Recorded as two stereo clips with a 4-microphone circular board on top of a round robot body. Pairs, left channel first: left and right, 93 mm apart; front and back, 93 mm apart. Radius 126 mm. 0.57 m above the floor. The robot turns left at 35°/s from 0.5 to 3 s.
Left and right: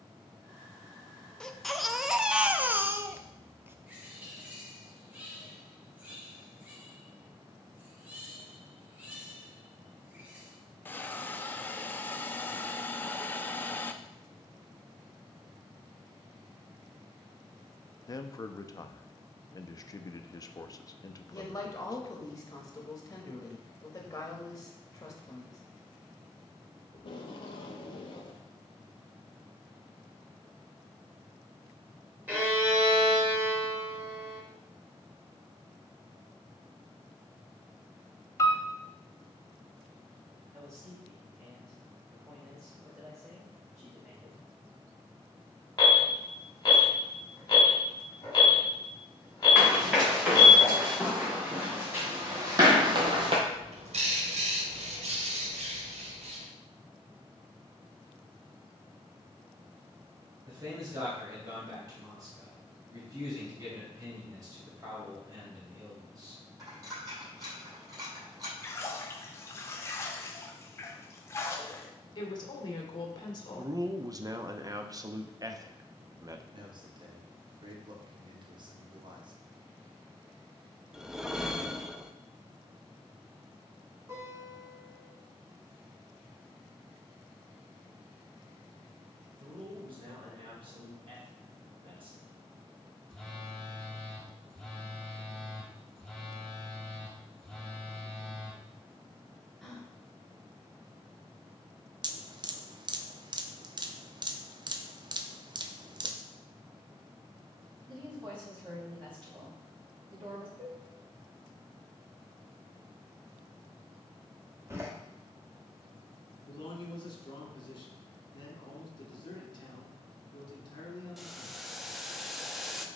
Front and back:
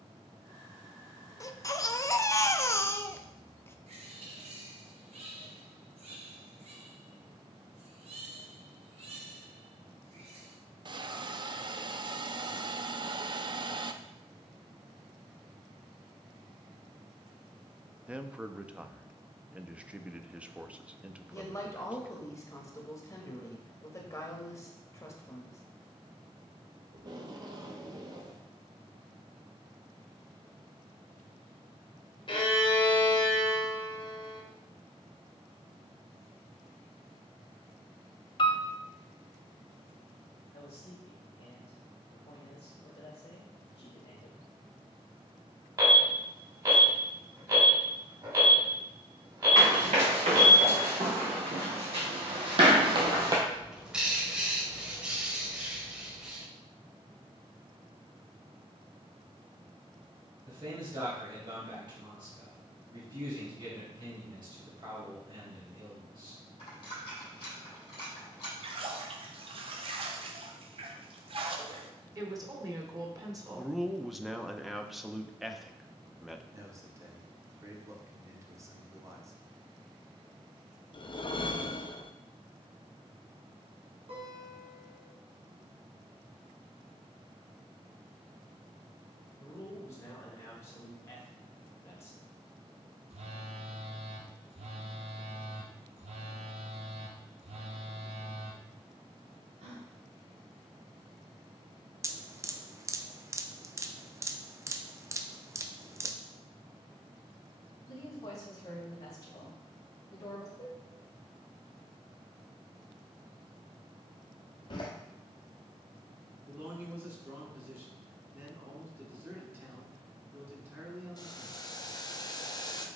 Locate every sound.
1.4 s a baby crying: 15° left, 0.6 m; by 3.8 s 45° right, 0.6 m
3.9 s a bird: 165° right, 1.1 m
10.8 s a hiss: 155° left, 0.5 m
18.1 s a man speaking: 110° left, 0.7 m
21.3 s a man speaking: 45° left, 1.2 m
26.9 s tape being pulled: 130° left, 0.8 m
32.3 s a violin: 20° right, 1.9 m
38.4 s a piano: 30° left, 1.0 m
40.5 s a man speaking: 30° right, 2.5 m
45.8 s an alarm: 135° left, 3.5 m
49.5 s running footsteps: 175° right, 3.5 m; by 53.4 s 120° right, 1.1 m
53.5 s a bird: 100° right, 0.9 m
60.5 s a man speaking: 140° right, 3 m
66.6 s a dropped coin: 40° right, 3 m
68.6 s a splash: 155° left, 0.7 m
72.2 s a woman speaking: 130° left, 1.7 m
73.6 s a man speaking: 95° right, 0.8 m
76.5 s a man speaking: 125° right, 1.4 m
80.9 s a whoosh: 5° right, 0.6 m
84.1 s a guitar: 150° right, 2 m
89.4 s a man speaking: 60° right, 2.5 m
93.1 s a phone buzzing: 175° left, 0.6 m
99.6 s a gasp: 175° left, 1.1 m
102.0 s dripping: 125° right, 0.8 m
107.9 s a woman speaking: 50° right, 2.5 m
110.6 s dishes clattering: 40° right, 1.5 m
114.7 s a door slam: 30° right, 1.3 m
116.5 s a man speaking: 120° left, 2.5 m
121.2 s boiling: 5° right, 0.9 m